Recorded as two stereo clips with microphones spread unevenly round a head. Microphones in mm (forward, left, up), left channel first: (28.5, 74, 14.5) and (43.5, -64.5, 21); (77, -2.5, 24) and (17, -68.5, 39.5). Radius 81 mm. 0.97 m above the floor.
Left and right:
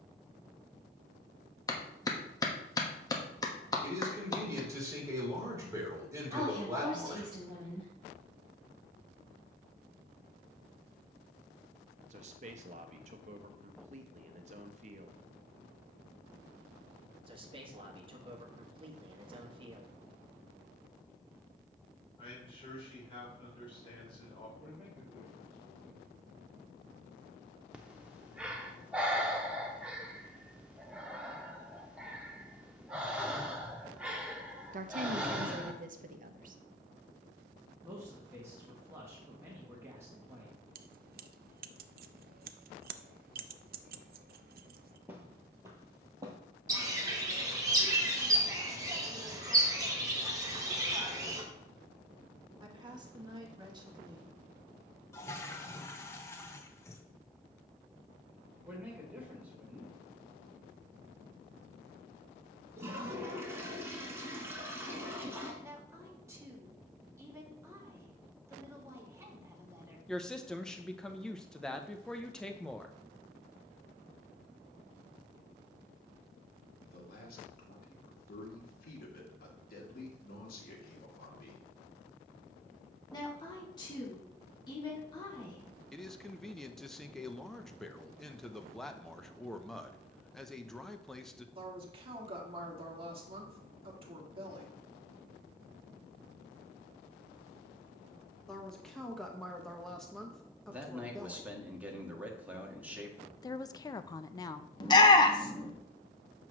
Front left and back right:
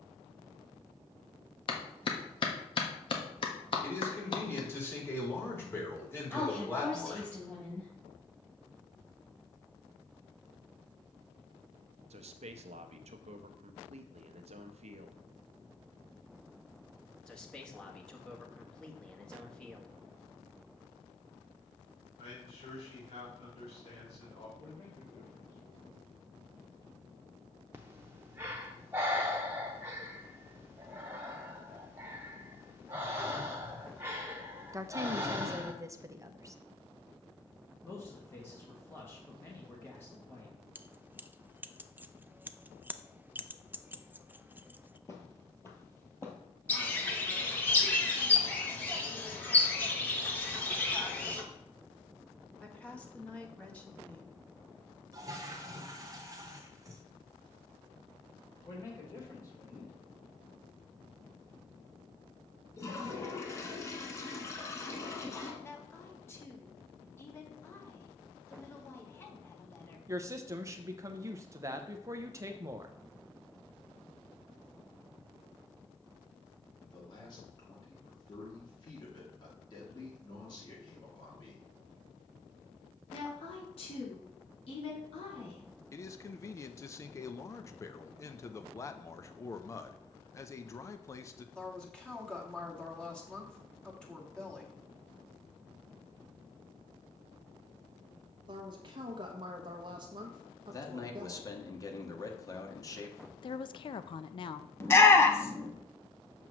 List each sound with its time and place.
1.7 s a clap: 35° left, 1.3 m
3.8 s a man speaking: 15° right, 3.5 m
6.3 s a woman speaking: 30° right, 4 m
12.1 s a man speaking: 135° right, 0.6 m
17.3 s a man speaking: 30° right, 1.5 m
22.2 s a man speaking: 45° left, 3.5 m
24.6 s a man speaking: 5° right, 2.5 m
27.7 s breathing: 155° right, 0.5 m
34.7 s a woman speaking: 75° right, 0.8 m
37.8 s a man speaking: 10° right, 1.5 m
40.8 s keys jangling: 60° right, 0.5 m
45.1 s footsteps: 10° right, 1.5 m; by 46.4 s 20° right, 2 m
46.7 s a bird: 20° right, 1.7 m
52.6 s a woman speaking: 25° right, 1.6 m
55.1 s a toilet flushing: 165° left, 0.6 m
58.6 s a man speaking: 5° right, 3.5 m
62.8 s a toilet flushing: 15° right, 1.6 m
65.6 s a woman speaking: 10° right, 2 m
70.1 s a woman speaking: 175° left, 0.6 m
76.8 s a man speaking: 90° left, 2.0 m
83.1 s a woman speaking: 35° left, 2 m
85.9 s a man speaking: 10° left, 0.6 m
91.5 s a woman speaking: 30° right, 1.9 m
98.5 s a woman speaking: straight behind, 0.9 m
100.7 s a man speaking: 5° right, 1.4 m
103.4 s a woman speaking: 35° left, 0.5 m
104.8 s a shout: 65° left, 1.0 m